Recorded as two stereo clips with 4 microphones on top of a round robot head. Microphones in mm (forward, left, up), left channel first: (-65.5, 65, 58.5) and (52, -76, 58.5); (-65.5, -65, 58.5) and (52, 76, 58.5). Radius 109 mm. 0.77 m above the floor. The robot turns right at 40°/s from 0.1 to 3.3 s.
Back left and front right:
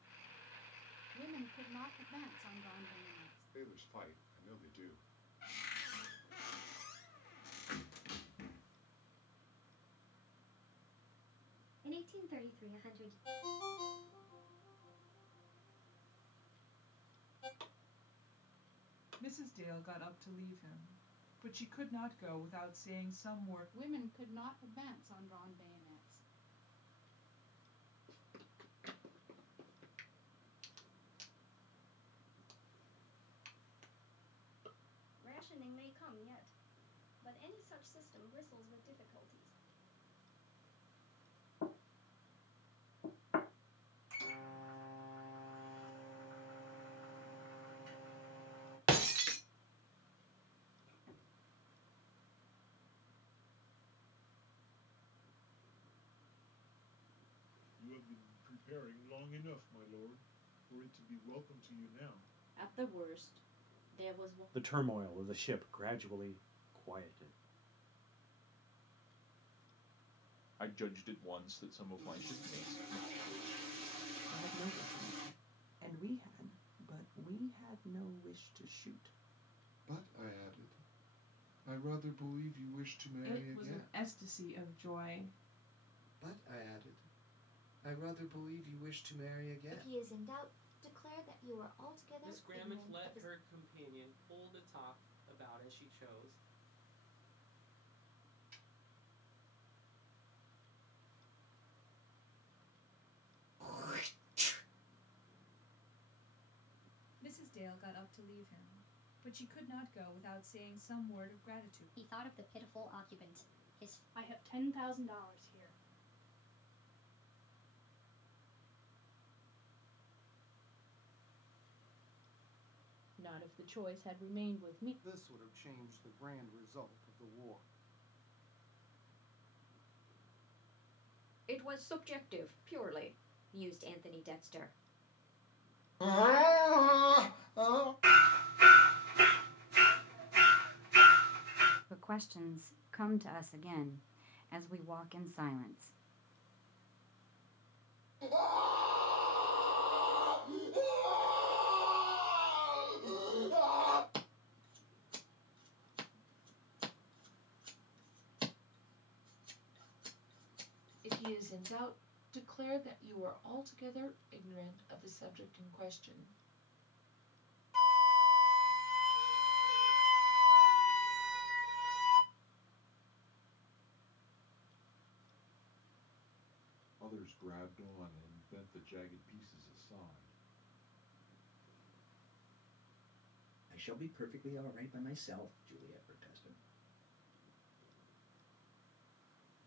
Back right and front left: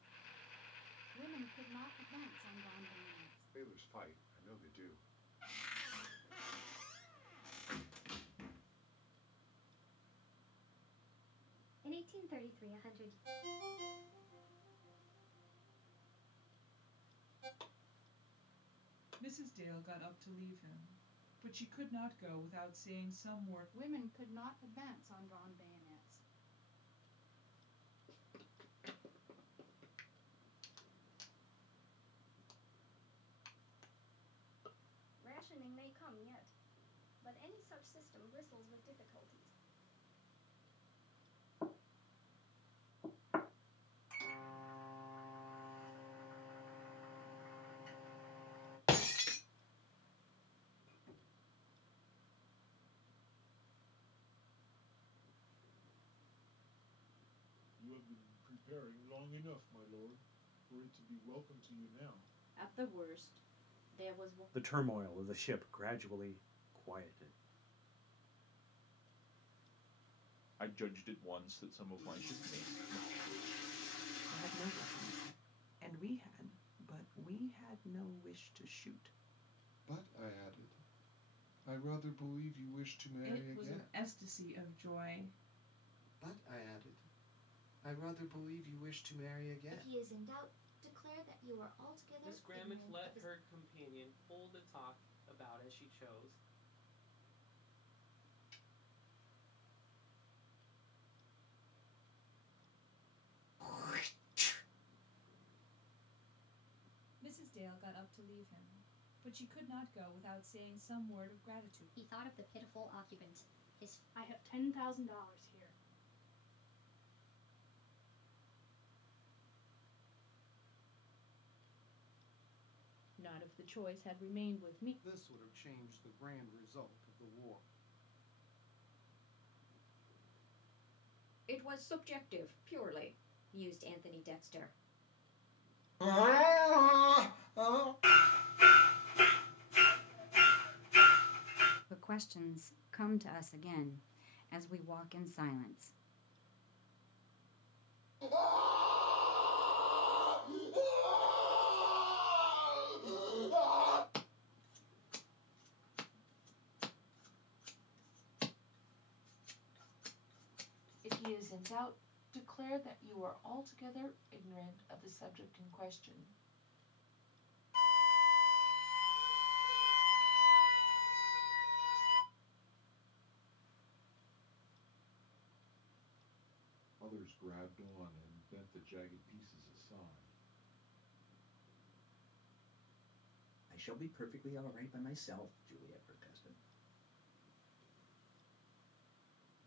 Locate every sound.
1.1 s a woman speaking: 15° right, 0.5 m; by 3.4 s 70° left, 0.5 m
3.5 s a man speaking: 155° left, 1.0 m
5.4 s a cupboard door: 145° left, 0.5 m
11.8 s a woman speaking: 30° right, 1.5 m
13.2 s a ringtone: 65° left, 0.7 m
17.6 s chopping: 60° right, 0.9 m
19.2 s a woman speaking: 55° left, 1.2 m
23.7 s a woman speaking: 15° right, 1.0 m
28.1 s running footsteps: 85° right, 1.3 m; by 29.9 s 10° left, 1.3 m
30.0 s a crack: 70° right, 0.9 m
35.2 s a woman speaking: 160° left, 1.2 m
41.6 s knocking: 145° left, 0.7 m
44.1 s a microwave: 50° right, 1.8 m
48.9 s breaking glass: 55° right, 0.6 m
50.8 s a squeak: 90° right, 1.5 m
57.8 s a man speaking: 105° left, 0.9 m
62.6 s a woman speaking: straight ahead, 1.2 m
64.5 s a man speaking: 10° right, 0.6 m
70.6 s a man speaking: 175° left, 0.6 m
72.0 s a toilet flushing: 110° right, 0.6 m
74.3 s a woman speaking: 45° right, 0.7 m
79.9 s a man speaking: 80° right, 1.1 m
83.2 s a woman speaking: 60° left, 1.2 m
86.2 s a man speaking: 45° right, 1.8 m
89.7 s a woman speaking: 50° left, 0.8 m
92.2 s a man speaking: 45° right, 1.3 m
98.5 s a snare drum: 80° right, 1.6 m
103.6 s throat clearing: 105° right, 1.0 m
107.2 s a woman speaking: 100° left, 0.9 m
112.0 s a woman speaking: 150° right, 1.1 m
114.2 s a woman speaking: 110° right, 1.7 m
123.2 s a woman speaking: 110° right, 0.7 m
125.0 s a man speaking: 120° right, 0.8 m
131.5 s a woman speaking: 130° right, 1.1 m
136.0 s crying: 175° right, 0.6 m
138.0 s hammering: 75° right, 1.2 m
141.9 s a woman speaking: 130° right, 0.5 m
148.2 s a scream: 80° right, 1.5 m
154.1 s scissors: 55° right, 0.9 m
161.0 s a woman speaking: 50° right, 1.8 m
167.7 s a flute: 140° right, 0.9 m
177.0 s a man speaking: 75° left, 0.9 m
183.7 s a man speaking: 65° right, 1.3 m